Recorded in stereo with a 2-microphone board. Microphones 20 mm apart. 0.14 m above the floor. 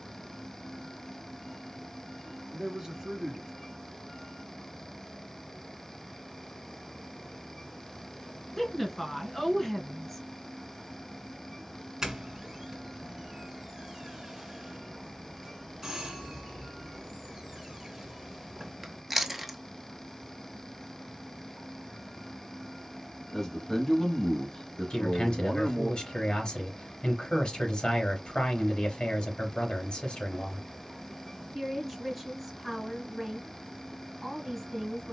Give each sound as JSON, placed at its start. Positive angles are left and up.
{"t": 2.5, "sound": "a man speaking", "side_deg": -30, "distance_m": 1.5}
{"t": 8.6, "sound": "a woman speaking", "side_deg": 20, "distance_m": 1.5}
{"t": 12.0, "sound": "a doorbell", "side_deg": -30, "distance_m": 1.8}
{"t": 18.8, "sound": "chewing", "side_deg": -5, "distance_m": 0.7}
{"t": 23.3, "sound": "a man speaking", "side_deg": 25, "distance_m": 1.2}
{"t": 24.9, "sound": "a man speaking", "side_deg": 55, "distance_m": 3.0}
{"t": 31.5, "sound": "a woman speaking", "side_deg": 0, "distance_m": 1.7}